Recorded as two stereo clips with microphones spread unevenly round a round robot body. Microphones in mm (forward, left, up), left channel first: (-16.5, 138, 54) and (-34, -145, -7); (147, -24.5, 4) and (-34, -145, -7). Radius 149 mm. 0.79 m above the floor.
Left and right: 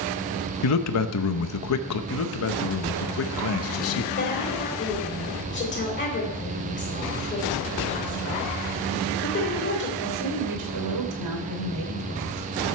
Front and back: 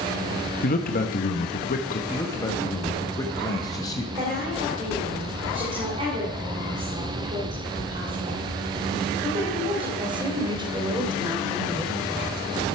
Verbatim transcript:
He looked about the room with a quick he looked about the room with a quick glance to see that I thought you should tell everything except his cousin. How could I afford to press him into a little town like this?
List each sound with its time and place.
0.6 s a man speaking: 75° left, 0.8 m
2.1 s a man speaking: 105° left, 1.1 m
4.2 s a woman speaking: 145° left, 3 m
10.0 s a woman speaking: 80° right, 2.5 m